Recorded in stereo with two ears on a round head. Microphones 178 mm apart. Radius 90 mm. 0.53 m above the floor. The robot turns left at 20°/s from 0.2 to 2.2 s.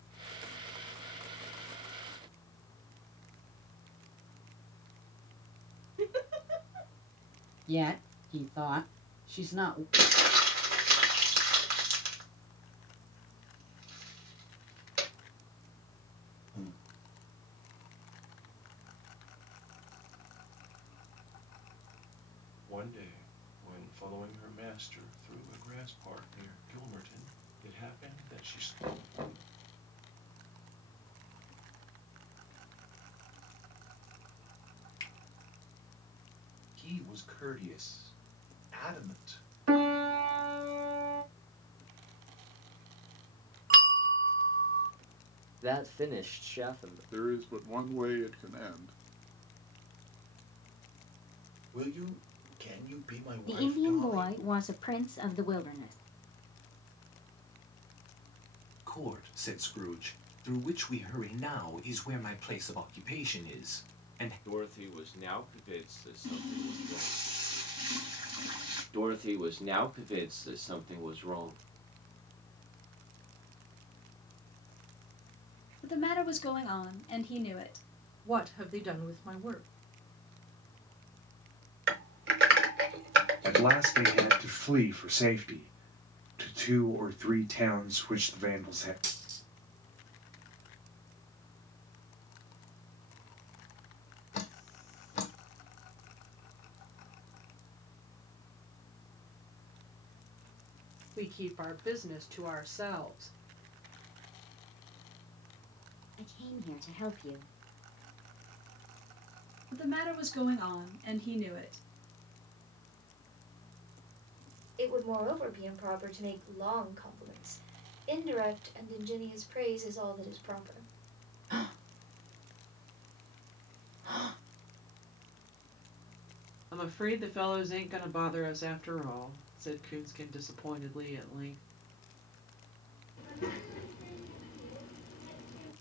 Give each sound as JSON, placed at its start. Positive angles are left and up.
{"t": 6.0, "sound": "a giggle", "side_deg": -85, "distance_m": 1.2}
{"t": 7.7, "sound": "a woman speaking", "side_deg": -20, "distance_m": 0.9}
{"t": 9.9, "sound": "crumpling", "side_deg": -50, "distance_m": 1.5}
{"t": 16.5, "sound": "breathing", "side_deg": 10, "distance_m": 2.0}
{"t": 22.7, "sound": "a man speaking", "side_deg": -30, "distance_m": 2.5}
{"t": 28.8, "sound": "knocking", "side_deg": -20, "distance_m": 1.9}
{"t": 35.0, "sound": "a finger snap", "side_deg": 20, "distance_m": 1.2}
{"t": 36.8, "sound": "a man speaking", "side_deg": -5, "distance_m": 2.0}
{"t": 39.7, "sound": "a piano", "side_deg": -80, "distance_m": 0.9}
{"t": 43.7, "sound": "a bell", "side_deg": -50, "distance_m": 0.9}
{"t": 45.6, "sound": "a man speaking", "side_deg": -15, "distance_m": 0.9}
{"t": 47.1, "sound": "a man speaking", "side_deg": -10, "distance_m": 0.6}
{"t": 51.7, "sound": "a man speaking", "side_deg": -35, "distance_m": 2.0}
{"t": 53.5, "sound": "a woman speaking", "side_deg": 25, "distance_m": 0.7}
{"t": 58.9, "sound": "a man speaking", "side_deg": 15, "distance_m": 2.0}
{"t": 64.5, "sound": "a man speaking", "side_deg": 35, "distance_m": 1.1}
{"t": 66.2, "sound": "a running tap", "side_deg": -25, "distance_m": 2.0}
{"t": 68.9, "sound": "a man speaking", "side_deg": -25, "distance_m": 0.9}
{"t": 75.8, "sound": "a woman speaking", "side_deg": 30, "distance_m": 1.0}
{"t": 78.2, "sound": "a woman speaking", "side_deg": -5, "distance_m": 1.5}
{"t": 81.9, "sound": "typing on a keyboard", "side_deg": -55, "distance_m": 0.8}
{"t": 83.4, "sound": "a man speaking", "side_deg": -15, "distance_m": 1.1}
{"t": 89.0, "sound": "a dropped coin", "side_deg": -45, "distance_m": 2.0}
{"t": 94.3, "sound": "dripping", "side_deg": 35, "distance_m": 0.6}
{"t": 101.2, "sound": "a woman speaking", "side_deg": -20, "distance_m": 1.2}
{"t": 106.2, "sound": "a woman speaking", "side_deg": 35, "distance_m": 1.1}
{"t": 109.7, "sound": "a woman speaking", "side_deg": -55, "distance_m": 1.8}
{"t": 114.8, "sound": "a woman speaking", "side_deg": -35, "distance_m": 2.0}
{"t": 121.5, "sound": "a gasp", "side_deg": -45, "distance_m": 1.8}
{"t": 126.7, "sound": "a woman speaking", "side_deg": 0, "distance_m": 1.2}
{"t": 133.2, "sound": "a child speaking", "side_deg": 45, "distance_m": 1.0}